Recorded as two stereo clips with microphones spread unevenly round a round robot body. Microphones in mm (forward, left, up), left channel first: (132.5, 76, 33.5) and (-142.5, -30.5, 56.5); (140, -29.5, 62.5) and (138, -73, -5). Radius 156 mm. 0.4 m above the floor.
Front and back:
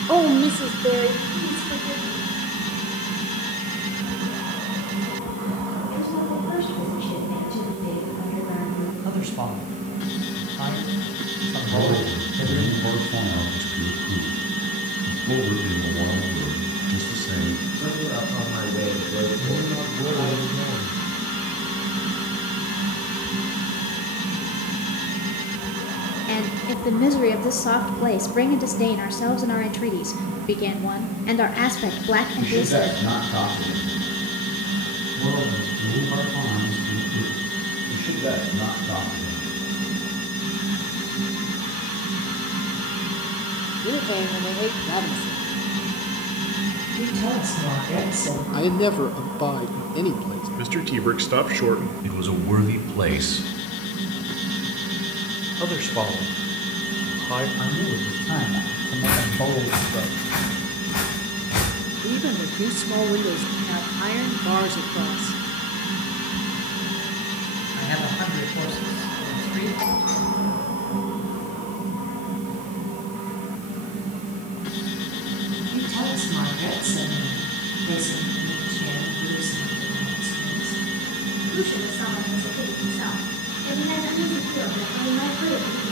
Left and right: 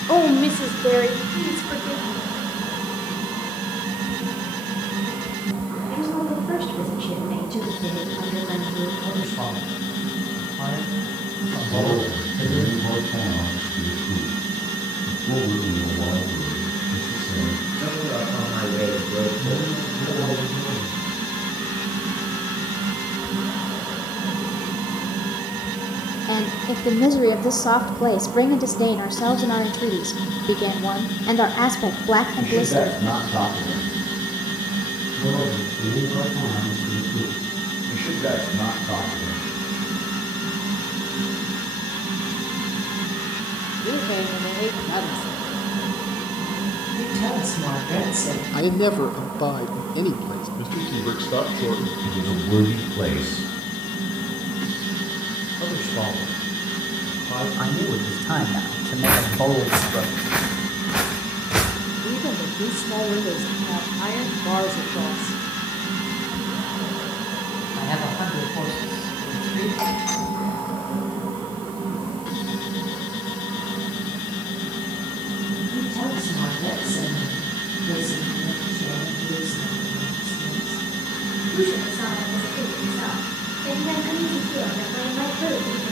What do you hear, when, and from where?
0.1 s a woman speaking: 75° right, 1.0 m; by 2.1 s 90° right, 3 m
5.9 s a woman speaking: 10° right, 5 m
9.1 s a man speaking: 140° right, 2.5 m
11.7 s a man speaking: 145° left, 2.5 m
17.8 s a man speaking: 85° right, 7.5 m
19.4 s a man speaking: 130° left, 2.5 m
26.3 s a woman speaking: 5° left, 0.9 m
32.4 s a man speaking: 130° right, 8.5 m
35.2 s a man speaking: 165° right, 3.5 m
37.9 s a man speaking: 85° right, 7 m
43.8 s a man speaking: 60° left, 1.0 m
47.0 s a woman speaking: 95° right, 9 m
48.5 s a man speaking: 25° left, 0.7 m
50.6 s a man speaking: 155° left, 1.0 m
52.0 s a man speaking: 165° right, 1.8 m
55.6 s a man speaking: 110° left, 2 m
57.6 s a man speaking: 50° right, 2.5 m
59.0 s footsteps: 25° right, 2.5 m; by 61.7 s 10° right, 4 m
62.0 s a woman speaking: 140° right, 1.0 m
67.8 s a man speaking: 75° left, 3 m
69.8 s a doorbell: 20° right, 5 m
75.7 s a woman speaking: 170° left, 5 m
81.5 s a woman speaking: 110° right, 8 m